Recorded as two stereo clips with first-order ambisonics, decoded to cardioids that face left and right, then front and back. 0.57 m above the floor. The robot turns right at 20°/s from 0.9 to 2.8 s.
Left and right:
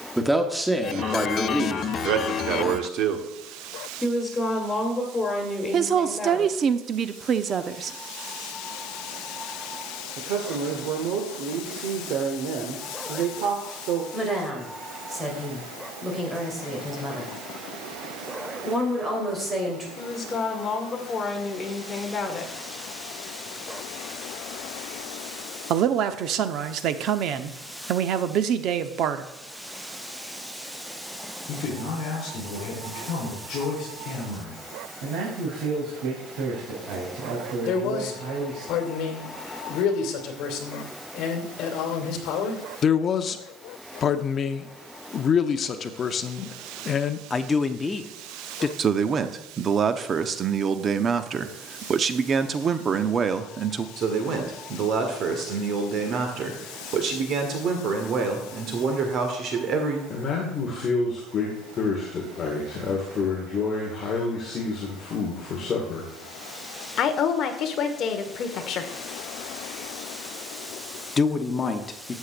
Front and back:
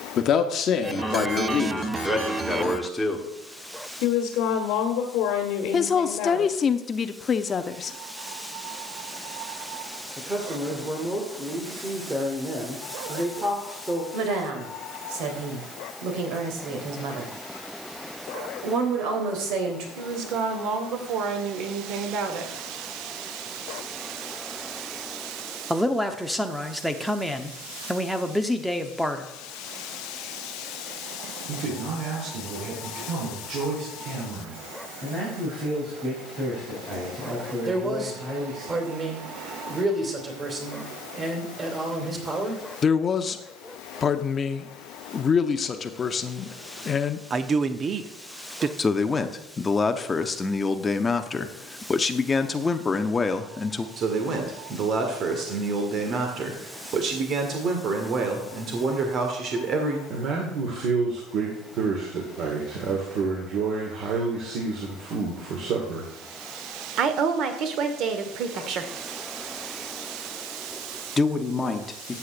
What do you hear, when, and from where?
0.2 s a man speaking: 5° right, 1.1 m; by 1.9 s 15° left, 1.1 m
2.0 s a man speaking: 100° right, 1.5 m; by 3.2 s 85° right, 1.5 m
4.0 s a woman speaking: 10° left, 1.4 m
5.7 s a woman speaking: 55° right, 0.7 m
10.2 s a man speaking: 105° right, 1.8 m
14.1 s a woman speaking: 165° right, 3 m
20.0 s a woman speaking: 155° left, 2 m
25.7 s a man speaking: 95° right, 0.8 m
31.5 s a man speaking: 135° left, 5.5 m
35.0 s a man speaking: 115° right, 3 m
37.6 s a man speaking: 120° left, 2.5 m
42.8 s a man speaking: 50° left, 0.7 m
47.3 s a man speaking: 150° left, 0.6 m
48.8 s a man speaking: 60° right, 0.7 m
54.0 s a man speaking: 135° right, 1.8 m
60.1 s a man speaking: 150° left, 2 m
67.0 s a woman speaking: 140° left, 1.4 m
71.2 s a man speaking: 55° left, 1.0 m